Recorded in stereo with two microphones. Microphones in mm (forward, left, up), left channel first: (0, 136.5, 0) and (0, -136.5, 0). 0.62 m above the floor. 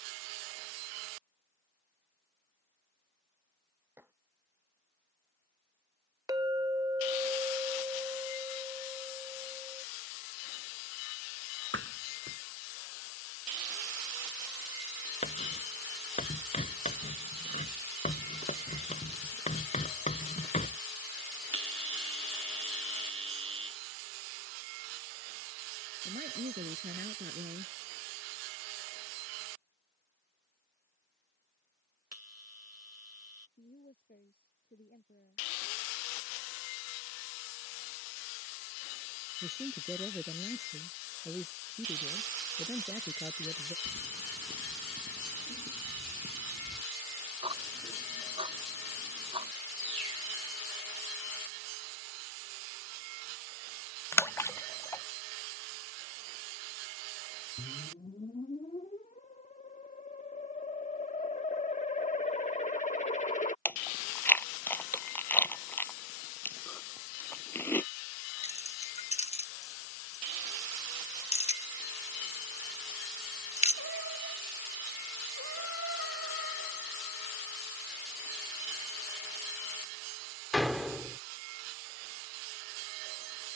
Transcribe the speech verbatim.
It might easily turn out that way. Few whispers to the Emperor. They seemed to get over them nicely. At least Peter did. But then Jackie caught the episode.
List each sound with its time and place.
4.0 s dishes clattering: 10° right (ahead or behind)
6.3 s a clink: 15° right (ahead or behind)
11.7 s a door slam: 45° right (ahead or behind)
15.2 s writing: 25° left (ahead or behind)
21.5 s a bell: 50° right (ahead or behind)
26.1 s a woman speaking: 35° right (ahead or behind)
32.1 s a bell: 65° right (ahead or behind)
33.6 s a woman speaking: 35° left (ahead or behind)
39.4 s a man speaking: centre (ahead or behind)
43.9 s keys jangling: 25° left (ahead or behind)
47.4 s ticking: 20° right (ahead or behind)
49.8 s a bird: 80° left
54.1 s a splash: 10° left (ahead or behind)
57.6 s a whoosh: 25° left (ahead or behind)
63.6 s chewing: 5° left (ahead or behind)
68.4 s keys jangling: 25° left (ahead or behind)
73.8 s singing: 55° right (ahead or behind)
80.5 s a door slam: centre (ahead or behind)